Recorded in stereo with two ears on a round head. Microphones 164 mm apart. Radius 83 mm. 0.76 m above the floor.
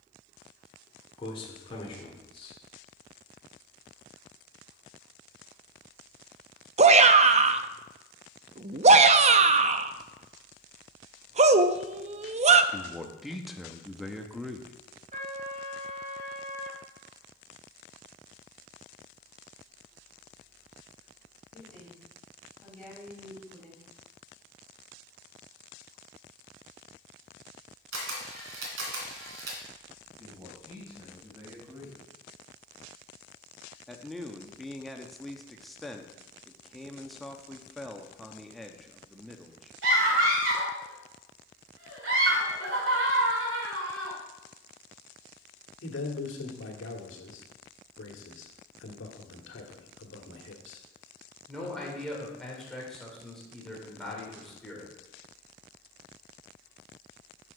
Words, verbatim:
voice of punishments. In what detail do they agree? At noon, being at its least extent, it came and softly fell upon the edge of the middle. He then loosened my gowsses, braces, and buckled them tightly above my hips. No idea of abstract substance, either embodied or spirit.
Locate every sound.
1.2 s a man speaking: 30° left (ahead or behind), 1.9 m
6.8 s a shout: 35° right (ahead or behind), 0.6 m
12.7 s a man speaking: centre (ahead or behind), 0.8 m
15.1 s a trumpet: 45° right (ahead or behind), 3 m
21.5 s a woman speaking: 5° left (ahead or behind), 5 m
27.9 s a camera shutter: 75° right (ahead or behind), 2 m
30.2 s a man speaking: 20° right (ahead or behind), 4.5 m
33.9 s a man speaking: centre (ahead or behind), 0.8 m
39.8 s a scream: 75° right (ahead or behind), 3 m
45.8 s a man speaking: 75° left (ahead or behind), 1.7 m
51.5 s a man speaking: centre (ahead or behind), 2.5 m